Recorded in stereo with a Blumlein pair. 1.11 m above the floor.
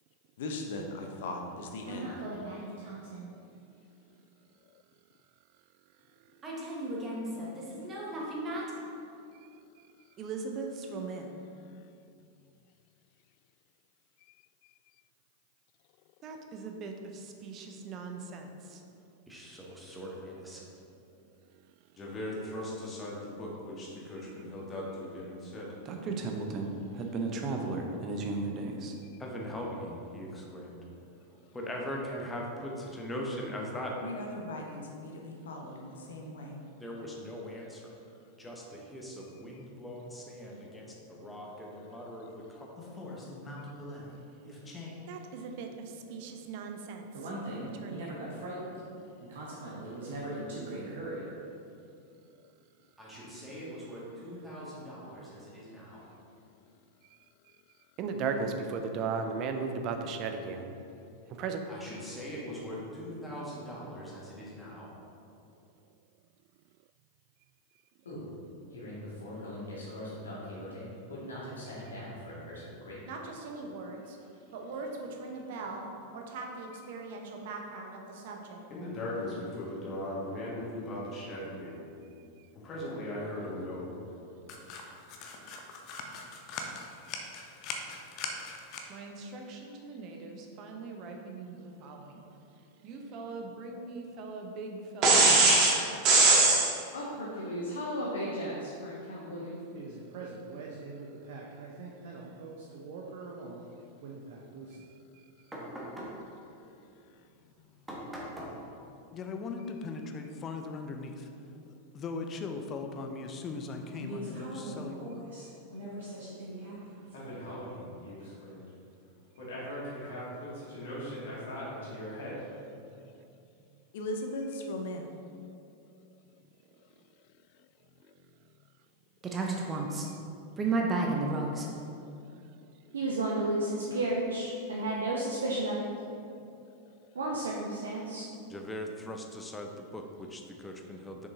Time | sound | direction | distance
0.4 | a man speaking | 55° left | 0.7 m
1.9 | a woman speaking | 55° right | 0.8 m
6.4 | a woman speaking | 20° right | 1.4 m
10.2 | a woman speaking | 30° right | 0.6 m
16.2 | a woman speaking | 30° right | 0.6 m
19.3 | a man speaking | 5° right | 1.1 m
22.0 | a man speaking | 25° left | 1.5 m
25.9 | a man speaking | 30° right | 0.7 m
29.2 | a man speaking | 10° left | 1.0 m
34.0 | a woman speaking | 65° left | 0.9 m
36.8 | a man speaking | 5° left | 1.0 m
42.8 | a man speaking | 20° left | 1.4 m
45.1 | a woman speaking | 50° right | 0.5 m
47.1 | a man speaking | 60° right | 1.1 m
53.0 | a man speaking | straight ahead | 2 m
58.0 | a man speaking | 40° right | 0.5 m
61.7 | a man speaking | 5° left | 1.7 m
68.0 | a man speaking | 70° left | 2.0 m
73.1 | a woman speaking | 50° right | 0.8 m
78.7 | a man speaking | 30° left | 1.7 m
84.5 | scissors | 40° left | 0.6 m
88.9 | a woman speaking | 40° right | 0.8 m
95.0 | breaking glass | 35° right | 1.2 m
96.9 | a woman speaking | 65° left | 0.8 m
99.7 | a man speaking | 50° right | 0.6 m
105.5 | knocking | 5° right | 1.1 m
109.1 | a man speaking | 30° left | 0.5 m
114.0 | a woman speaking | 65° right | 1.8 m
117.1 | a man speaking | 60° left | 2 m
123.9 | a woman speaking | 55° left | 0.6 m
129.2 | a woman speaking | 20° right | 0.6 m
132.9 | a woman speaking | 70° right | 0.6 m
138.5 | a man speaking | 10° left | 0.5 m